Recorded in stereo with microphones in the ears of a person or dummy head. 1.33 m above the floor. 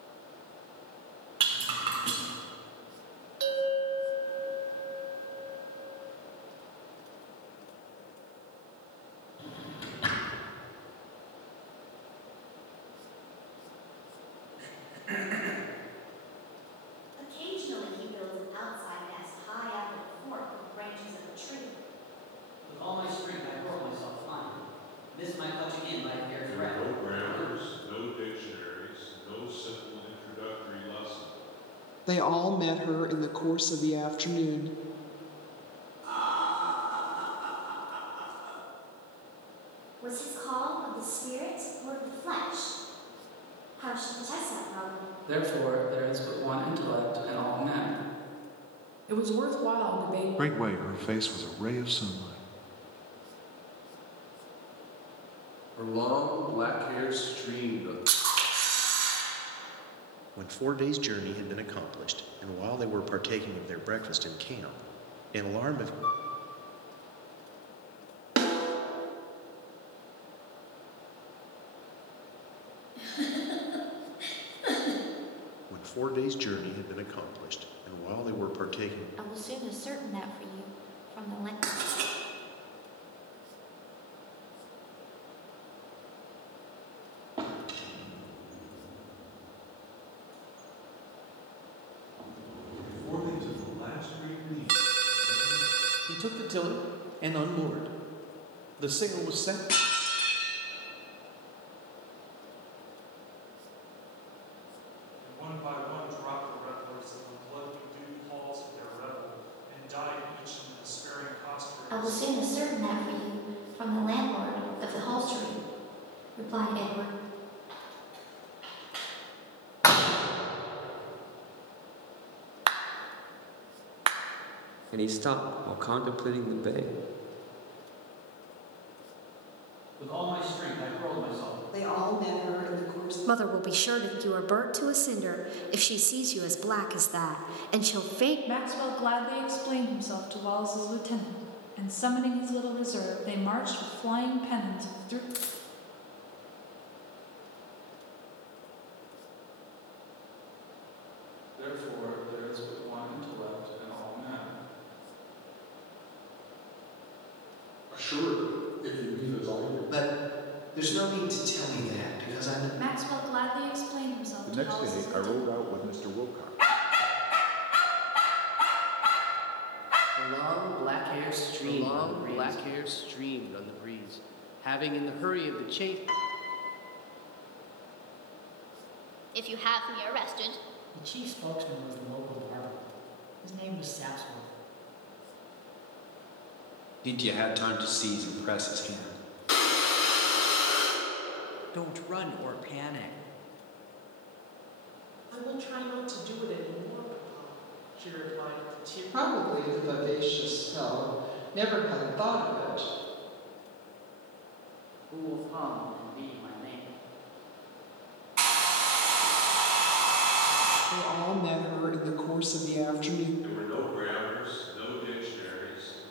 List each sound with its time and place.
1.4 s a rattle: 30° right (ahead or behind), 2 m
3.4 s a bell: 55° right (ahead or behind), 1.0 m
9.4 s a drawer: 35° left (ahead or behind), 2.5 m
14.6 s throat clearing: 55° right (ahead or behind), 2.0 m
17.2 s a woman speaking: 35° left (ahead or behind), 4 m
22.7 s a man speaking: 85° left, 3.5 m
26.5 s a man speaking: 70° left (ahead or behind), 3 m
32.1 s a woman speaking: 30° left (ahead or behind), 0.7 m
36.0 s laughter: 80° right, 3.5 m
40.0 s a woman speaking: 20° right (ahead or behind), 2 m
45.3 s a man speaking: 90° right, 3 m
49.1 s a woman speaking: 65° right (ahead or behind), 1.5 m
50.4 s a man speaking: 5° left (ahead or behind), 0.7 m
55.8 s a man speaking: 90° left, 2 m
58.1 s a camera shutter: 85° right, 4 m
60.4 s a man speaking: 50° right (ahead or behind), 0.6 m
66.0 s a flute: 25° left (ahead or behind), 1.5 m
68.4 s a snare drum: 80° right, 2 m
73.0 s a giggle: 50° left (ahead or behind), 1.7 m
75.7 s a man speaking: 70° left (ahead or behind), 0.8 m
79.2 s a woman speaking: centre (ahead or behind), 1.3 m
81.6 s writing: 55° right (ahead or behind), 1.3 m
87.4 s a drawer: 20° right (ahead or behind), 1.3 m
92.7 s a man speaking: 20° left (ahead or behind), 3.5 m
94.7 s a ringtone: 50° right (ahead or behind), 1.0 m
96.1 s a man speaking: 30° right (ahead or behind), 0.7 m
99.7 s dishes clattering: 45° left (ahead or behind), 2 m
105.2 s a man speaking: 40° right (ahead or behind), 3.5 m
111.9 s a woman speaking: 15° right (ahead or behind), 3.5 m
117.7 s a squeak: 10° right (ahead or behind), 4 m
119.8 s a door slam: 15° left (ahead or behind), 1.5 m
122.7 s a clap: 35° right (ahead or behind), 0.6 m
124.9 s a man speaking: 55° right (ahead or behind), 0.6 m
130.0 s a man speaking: centre (ahead or behind), 3.5 m
131.7 s a woman speaking: 55° left (ahead or behind), 3.5 m
133.3 s a woman speaking: 80° right, 0.8 m
138.5 s a woman speaking: 40° left (ahead or behind), 1.2 m
145.3 s a dropped coin: 50° left (ahead or behind), 1.2 m
151.6 s a man speaking: 45° right (ahead or behind), 4 m
157.9 s a man speaking: centre (ahead or behind), 3 m
159.9 s a man speaking: 70° left (ahead or behind), 4 m
162.8 s a woman speaking: 60° right (ahead or behind), 2 m
164.5 s a man speaking: 40° right (ahead or behind), 0.6 m
166.6 s a dog barking: 40° left (ahead or behind), 2 m
170.2 s a man speaking: 45° right (ahead or behind), 1.5 m
171.6 s a man speaking: 60° left (ahead or behind), 0.5 m
176.1 s a piano: 45° left (ahead or behind), 0.9 m
179.3 s a woman speaking: 45° right (ahead or behind), 0.7 m
180.9 s a man speaking: 65° right (ahead or behind), 2 m
187.0 s a man speaking: 55° left (ahead or behind), 1.2 m
189.5 s breathing: 70° left (ahead or behind), 1.2 m
191.7 s a woman speaking: 65° left (ahead or behind), 0.6 m
195.3 s a woman speaking: 60° right (ahead or behind), 3 m
199.1 s a woman speaking: 20° right (ahead or behind), 3.5 m
205.1 s a man speaking: 15° right (ahead or behind), 2.5 m
208.4 s a hair dryer: 45° right (ahead or behind), 2.5 m
210.9 s a woman speaking: 35° left (ahead or behind), 1.1 m
213.4 s a man speaking: 65° left (ahead or behind), 3 m